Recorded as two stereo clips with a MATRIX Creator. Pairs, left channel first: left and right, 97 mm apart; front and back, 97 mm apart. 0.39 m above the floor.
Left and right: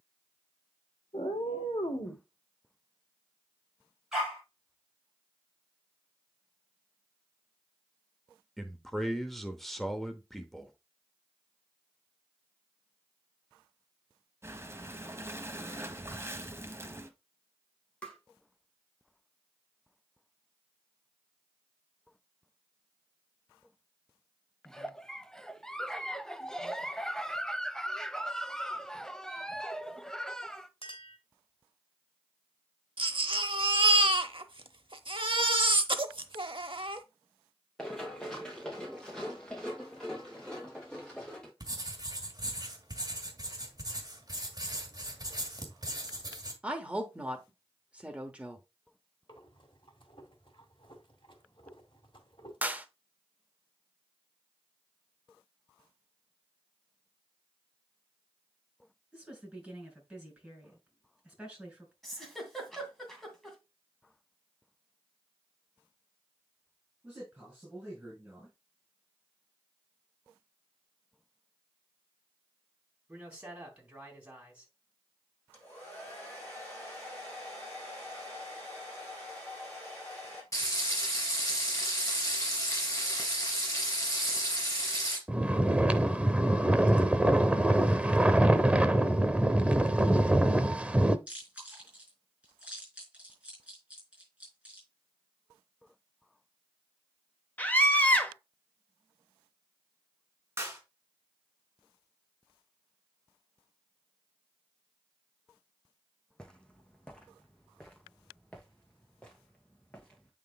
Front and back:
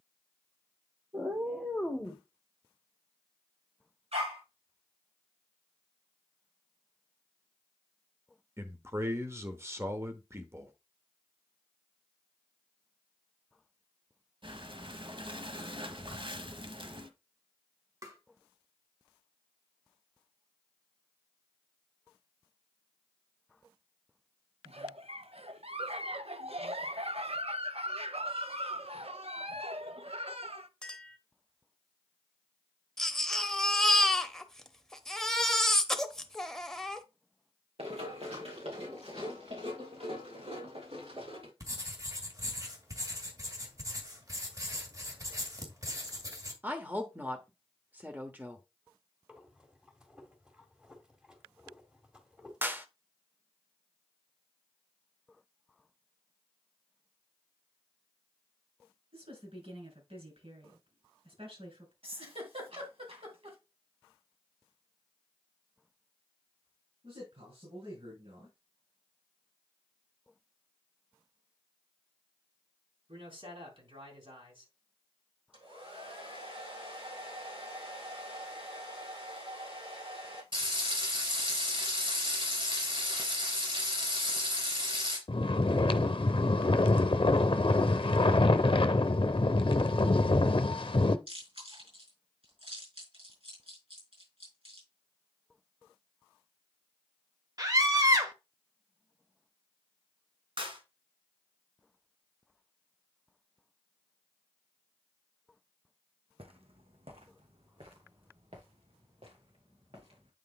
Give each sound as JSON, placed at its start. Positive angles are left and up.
{"t": 1.1, "sound": "a cat meowing", "azimuth_deg": 115, "distance_m": 1.4}
{"t": 4.1, "sound": "a dog barking", "azimuth_deg": -175, "distance_m": 4.0}
{"t": 8.6, "sound": "a man speaking", "azimuth_deg": 175, "distance_m": 0.9}
{"t": 14.4, "sound": "breathing", "azimuth_deg": -150, "distance_m": 0.9}
{"t": 18.0, "sound": "tapping", "azimuth_deg": 160, "distance_m": 1.6}
{"t": 24.6, "sound": "a giggle", "azimuth_deg": 175, "distance_m": 0.5}
{"t": 30.8, "sound": "a clink", "azimuth_deg": 80, "distance_m": 1.9}
{"t": 33.0, "sound": "a baby crying", "azimuth_deg": -85, "distance_m": 0.8}
{"t": 37.8, "sound": "running footsteps", "azimuth_deg": 175, "distance_m": 2.0}
{"t": 41.6, "sound": "writing", "azimuth_deg": -130, "distance_m": 2.0}
{"t": 46.6, "sound": "a woman speaking", "azimuth_deg": -145, "distance_m": 1.0}
{"t": 49.3, "sound": "breathing", "azimuth_deg": 100, "distance_m": 2.0}
{"t": 52.6, "sound": "a clap", "azimuth_deg": -140, "distance_m": 0.7}
{"t": 59.1, "sound": "a woman speaking", "azimuth_deg": -170, "distance_m": 5.0}
{"t": 62.0, "sound": "a giggle", "azimuth_deg": 180, "distance_m": 2.5}
{"t": 67.0, "sound": "a man speaking", "azimuth_deg": -170, "distance_m": 4.5}
{"t": 73.1, "sound": "a man speaking", "azimuth_deg": -165, "distance_m": 3.0}
{"t": 75.5, "sound": "a hair dryer", "azimuth_deg": 165, "distance_m": 5.0}
{"t": 80.5, "sound": "frying", "azimuth_deg": 150, "distance_m": 4.0}
{"t": 85.3, "sound": "snoring", "azimuth_deg": -15, "distance_m": 0.6}
{"t": 91.3, "sound": "chewing", "azimuth_deg": -170, "distance_m": 5.5}
{"t": 97.6, "sound": "a scream", "azimuth_deg": 155, "distance_m": 1.4}
{"t": 100.6, "sound": "a clap", "azimuth_deg": -155, "distance_m": 3.0}
{"t": 106.4, "sound": "footsteps", "azimuth_deg": 170, "distance_m": 1.1}